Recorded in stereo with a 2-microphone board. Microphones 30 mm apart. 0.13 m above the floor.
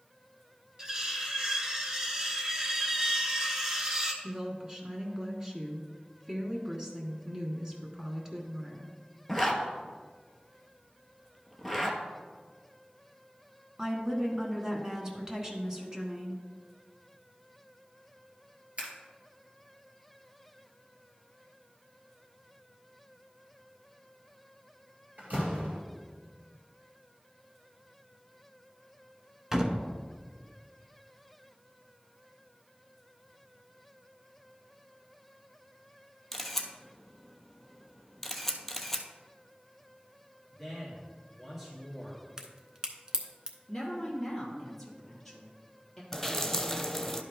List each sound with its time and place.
0.8 s cutlery clinking: 20° right (ahead or behind), 1.0 m
4.2 s a woman speaking: 20° right (ahead or behind), 1.3 m
9.3 s a zipper: 5° left (ahead or behind), 1.0 m
13.8 s a woman speaking: 20° right (ahead or behind), 1.1 m
18.8 s scissors: 40° right (ahead or behind), 2.5 m
25.2 s a door slam: 60° right (ahead or behind), 2 m
29.5 s a door slam: 15° right (ahead or behind), 0.8 m
36.3 s a camera shutter: 10° left (ahead or behind), 0.9 m
40.5 s a man speaking: centre (ahead or behind), 2 m
42.4 s a crack: 25° right (ahead or behind), 0.9 m
43.7 s a woman speaking: 5° left (ahead or behind), 3 m
46.1 s dripping: 10° left (ahead or behind), 0.8 m